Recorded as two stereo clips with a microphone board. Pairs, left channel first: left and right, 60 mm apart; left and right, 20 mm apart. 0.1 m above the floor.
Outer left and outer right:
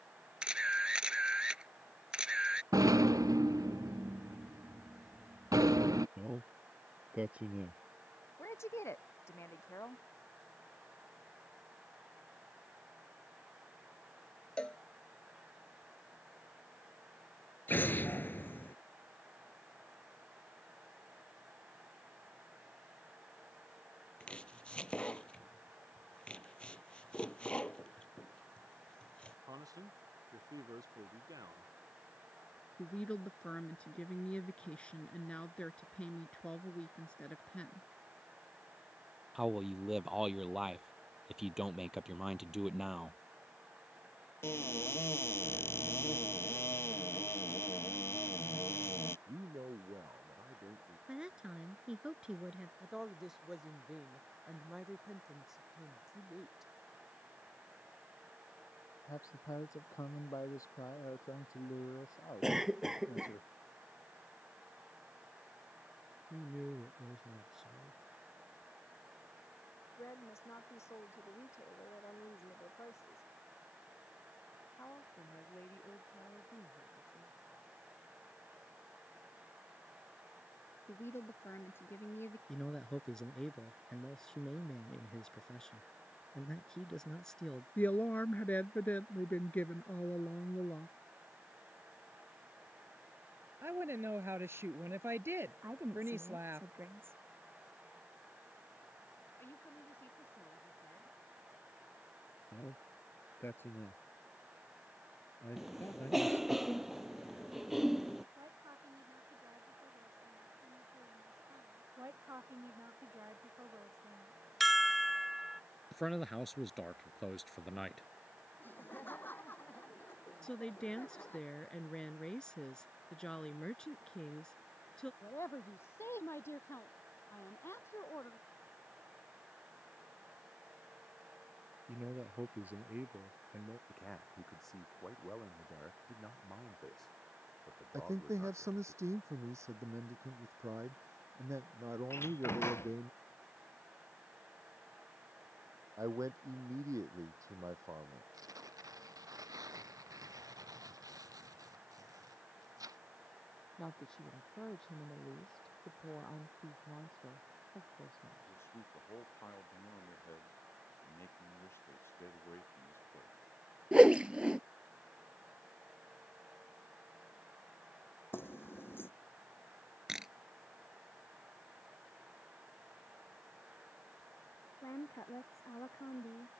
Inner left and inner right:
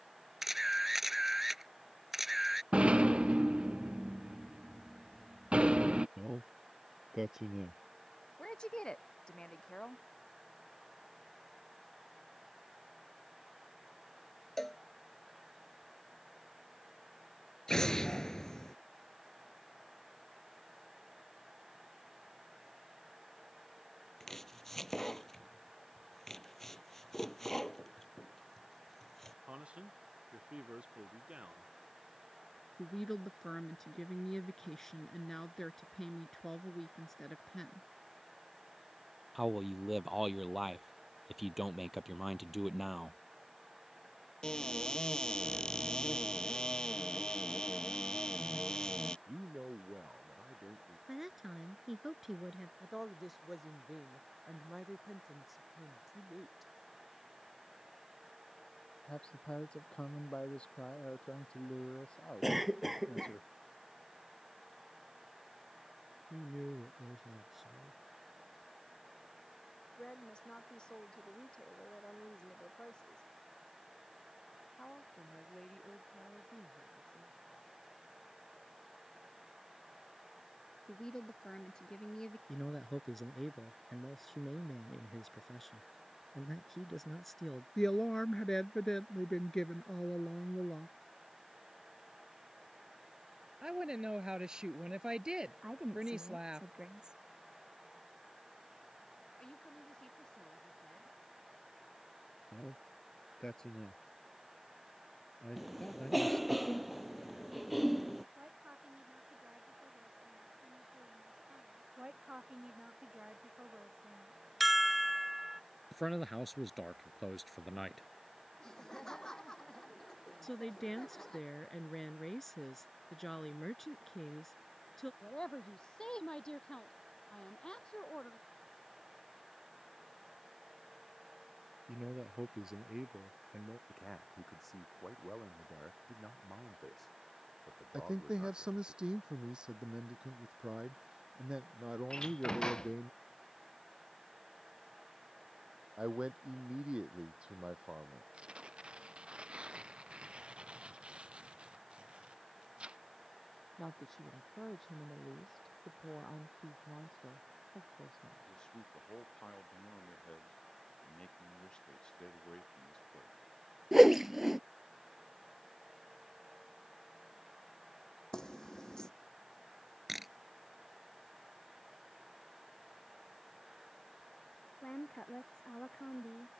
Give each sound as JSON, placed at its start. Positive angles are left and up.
{"t": 0.4, "sound": "a camera shutter", "side_deg": -15}
{"t": 2.7, "sound": "a rattle", "side_deg": -80}
{"t": 6.2, "sound": "a man speaking", "side_deg": -20}
{"t": 8.4, "sound": "a woman speaking", "side_deg": 50}
{"t": 14.6, "sound": "a cowbell", "side_deg": 20}
{"t": 17.7, "sound": "an explosion", "side_deg": 35}
{"t": 24.2, "sound": "chopping", "side_deg": 20}
{"t": 29.5, "sound": "a man speaking", "side_deg": -85}
{"t": 32.8, "sound": "a woman speaking", "side_deg": 20}
{"t": 39.4, "sound": "a man speaking", "side_deg": -10}
{"t": 44.4, "sound": "a cupboard door", "side_deg": 45}
{"t": 49.3, "sound": "a man speaking", "side_deg": -80}
{"t": 51.1, "sound": "a woman speaking", "side_deg": -15}
{"t": 52.8, "sound": "a woman speaking", "side_deg": -5}
{"t": 59.0, "sound": "a man speaking", "side_deg": 65}
{"t": 62.4, "sound": "a cough", "side_deg": -5}
{"t": 66.3, "sound": "a man speaking", "side_deg": -10}
{"t": 70.0, "sound": "a woman speaking", "side_deg": 50}
{"t": 74.8, "sound": "a woman speaking", "side_deg": 35}
{"t": 80.9, "sound": "a woman speaking", "side_deg": 40}
{"t": 82.5, "sound": "a man speaking", "side_deg": 10}
{"t": 87.8, "sound": "a woman speaking", "side_deg": 30}
{"t": 93.6, "sound": "a woman speaking", "side_deg": -45}
{"t": 95.6, "sound": "a woman speaking", "side_deg": -40}
{"t": 99.4, "sound": "a woman speaking", "side_deg": 40}
{"t": 102.5, "sound": "a man speaking", "side_deg": 35}
{"t": 105.6, "sound": "a cough", "side_deg": -5}
{"t": 108.3, "sound": "a woman speaking", "side_deg": -80}
{"t": 112.0, "sound": "a woman speaking", "side_deg": -45}
{"t": 114.6, "sound": "a chime", "side_deg": 0}
{"t": 115.9, "sound": "a man speaking", "side_deg": 0}
{"t": 118.6, "sound": "laughter", "side_deg": 35}
{"t": 120.4, "sound": "a woman speaking", "side_deg": 15}
{"t": 125.2, "sound": "a woman speaking", "side_deg": 45}
{"t": 131.9, "sound": "a man speaking", "side_deg": -30}
{"t": 133.9, "sound": "a man speaking", "side_deg": 5}
{"t": 137.9, "sound": "a man speaking", "side_deg": -55}
{"t": 142.1, "sound": "a door slam", "side_deg": 45}
{"t": 146.0, "sound": "a man speaking", "side_deg": -65}
{"t": 148.3, "sound": "tearing paper", "side_deg": -75}
{"t": 153.8, "sound": "a woman speaking", "side_deg": 10}
{"t": 158.5, "sound": "a man speaking", "side_deg": 45}
{"t": 163.9, "sound": "a whoosh", "side_deg": -20}
{"t": 168.3, "sound": "keys jangling", "side_deg": 40}
{"t": 170.1, "sound": "a camera shutter", "side_deg": -10}
{"t": 174.8, "sound": "a woman speaking", "side_deg": 55}